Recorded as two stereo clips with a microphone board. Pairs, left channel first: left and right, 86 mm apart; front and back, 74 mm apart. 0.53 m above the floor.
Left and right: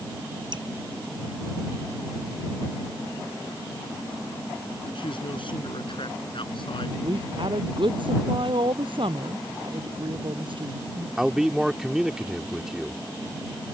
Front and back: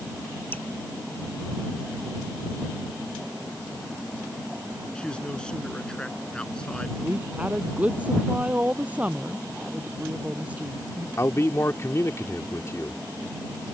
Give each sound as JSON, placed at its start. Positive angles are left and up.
{"t": 0.5, "sound": "dripping", "azimuth_deg": -65}
{"t": 5.0, "sound": "a man speaking", "azimuth_deg": 80}
{"t": 7.0, "sound": "a woman speaking", "azimuth_deg": -110}
{"t": 11.2, "sound": "a man speaking", "azimuth_deg": -10}